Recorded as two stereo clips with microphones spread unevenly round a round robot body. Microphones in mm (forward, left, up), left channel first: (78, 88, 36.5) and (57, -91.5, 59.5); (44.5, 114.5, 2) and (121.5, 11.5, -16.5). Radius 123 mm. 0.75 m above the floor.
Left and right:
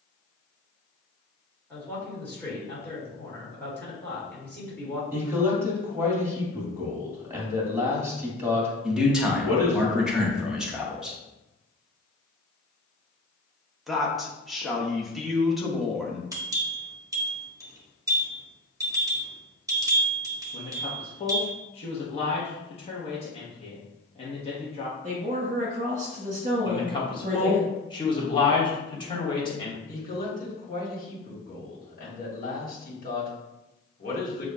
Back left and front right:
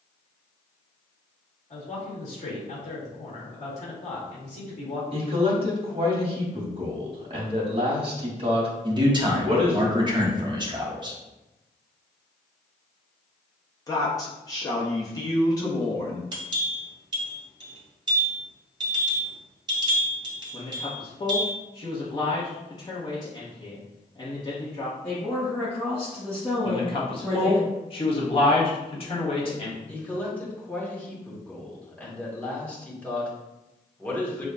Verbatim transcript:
I was walking in the street out there at the corner about ten o'clock, and he seemed to be walking He too slowly. collected quite a heap of gold, and at last he thought, In due time, "What is Mark returned from his travels. That shall ye feel to morn." When the cup was full, she was obliged to turn away to empty it, and the deadly drop. They bore her across to the stone. When the cup was where full, they... she was obliged to turn away to empty. He collected quite a heap of gold, and at last he thought, "What is the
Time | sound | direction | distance
1.7 | a man speaking | 150° left | 1.5 m
5.1 | a man speaking | 20° right | 1.9 m
8.8 | a man speaking | 5° right | 1.3 m
13.9 | a woman speaking | 150° left | 0.8 m
16.3 | a bell | 25° right | 1.2 m
20.5 | a man speaking | 80° left | 1.0 m
25.0 | a woman speaking | 150° right | 1.2 m
26.6 | a man speaking | 110° left | 1.2 m
29.9 | a man speaking | 45° left | 1.7 m